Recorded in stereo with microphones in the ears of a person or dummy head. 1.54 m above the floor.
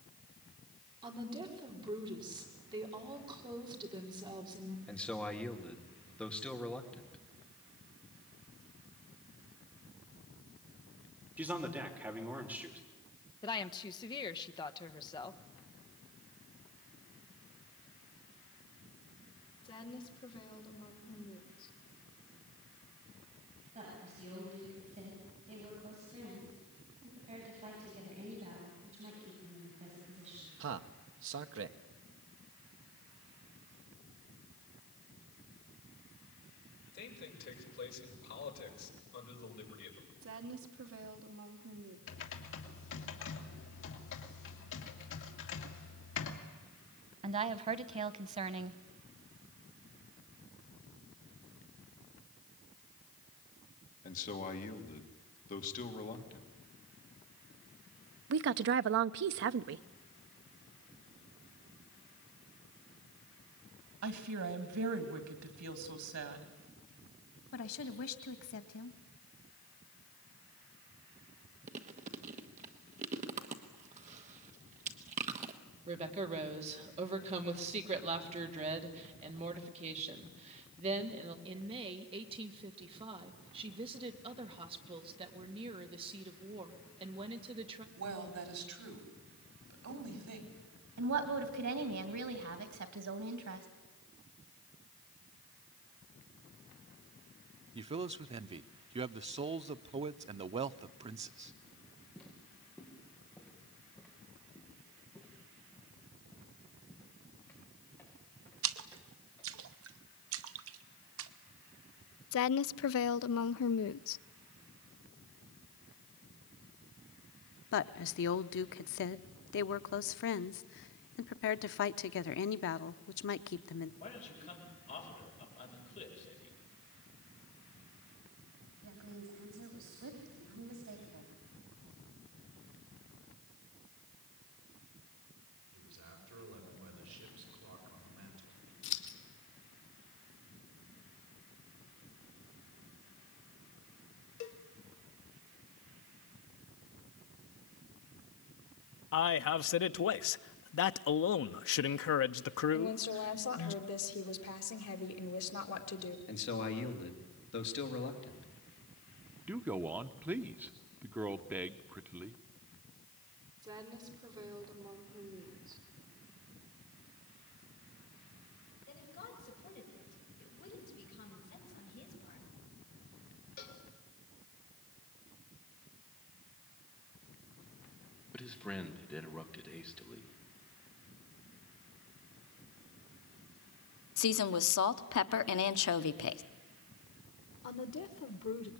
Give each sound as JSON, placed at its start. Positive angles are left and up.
{"t": 1.0, "sound": "a woman speaking", "side_deg": -30, "distance_m": 4.5}
{"t": 4.9, "sound": "a man speaking", "side_deg": 5, "distance_m": 2.5}
{"t": 11.4, "sound": "a man speaking", "side_deg": -15, "distance_m": 3.5}
{"t": 13.4, "sound": "a woman speaking", "side_deg": 15, "distance_m": 1.1}
{"t": 19.6, "sound": "a woman speaking", "side_deg": 25, "distance_m": 3.5}
{"t": 23.7, "sound": "a woman speaking", "side_deg": -35, "distance_m": 9.0}
{"t": 30.6, "sound": "a man speaking", "side_deg": -70, "distance_m": 1.0}
{"t": 36.9, "sound": "a man speaking", "side_deg": 50, "distance_m": 7.5}
{"t": 40.2, "sound": "a woman speaking", "side_deg": -75, "distance_m": 2.5}
{"t": 42.1, "sound": "typing on a keyboard", "side_deg": 65, "distance_m": 2.5}
{"t": 47.2, "sound": "a woman speaking", "side_deg": -30, "distance_m": 1.0}
{"t": 54.0, "sound": "a man speaking", "side_deg": 40, "distance_m": 2.5}
{"t": 58.3, "sound": "a woman speaking", "side_deg": -55, "distance_m": 0.6}
{"t": 64.0, "sound": "a woman speaking", "side_deg": -80, "distance_m": 2.5}
{"t": 67.5, "sound": "a woman speaking", "side_deg": 65, "distance_m": 1.6}
{"t": 71.7, "sound": "chewing", "side_deg": -40, "distance_m": 1.4}
{"t": 75.9, "sound": "a woman speaking", "side_deg": -35, "distance_m": 2.5}
{"t": 81.5, "sound": "a woman speaking", "side_deg": -30, "distance_m": 2.5}
{"t": 88.0, "sound": "a woman speaking", "side_deg": -85, "distance_m": 4.0}
{"t": 91.0, "sound": "a woman speaking", "side_deg": -80, "distance_m": 2.5}
{"t": 97.8, "sound": "a man speaking", "side_deg": -25, "distance_m": 0.5}
{"t": 102.2, "sound": "footsteps", "side_deg": 0, "distance_m": 5.0}
{"t": 108.6, "sound": "a splash", "side_deg": -75, "distance_m": 0.9}
{"t": 112.3, "sound": "a woman speaking", "side_deg": 70, "distance_m": 0.5}
{"t": 117.7, "sound": "a woman speaking", "side_deg": 60, "distance_m": 0.8}
{"t": 124.0, "sound": "a man speaking", "side_deg": 35, "distance_m": 7.0}
{"t": 128.8, "sound": "a woman speaking", "side_deg": -85, "distance_m": 3.5}
{"t": 135.7, "sound": "a man speaking", "side_deg": -75, "distance_m": 5.5}
{"t": 138.8, "sound": "scissors", "side_deg": 55, "distance_m": 2.5}
{"t": 144.4, "sound": "a cowbell", "side_deg": 50, "distance_m": 1.1}
{"t": 149.1, "sound": "a man speaking", "side_deg": 65, "distance_m": 0.5}
{"t": 152.7, "sound": "a woman speaking", "side_deg": 80, "distance_m": 3.0}
{"t": 156.3, "sound": "a man speaking", "side_deg": 55, "distance_m": 3.0}
{"t": 159.5, "sound": "a man speaking", "side_deg": -5, "distance_m": 0.6}
{"t": 163.6, "sound": "a woman speaking", "side_deg": -25, "distance_m": 4.0}
{"t": 168.9, "sound": "a woman speaking", "side_deg": 45, "distance_m": 7.5}
{"t": 173.6, "sound": "a cowbell", "side_deg": 45, "distance_m": 3.0}
{"t": 178.3, "sound": "a man speaking", "side_deg": 0, "distance_m": 2.0}
{"t": 184.2, "sound": "a woman speaking", "side_deg": 80, "distance_m": 0.9}
{"t": 187.6, "sound": "a woman speaking", "side_deg": 60, "distance_m": 1.1}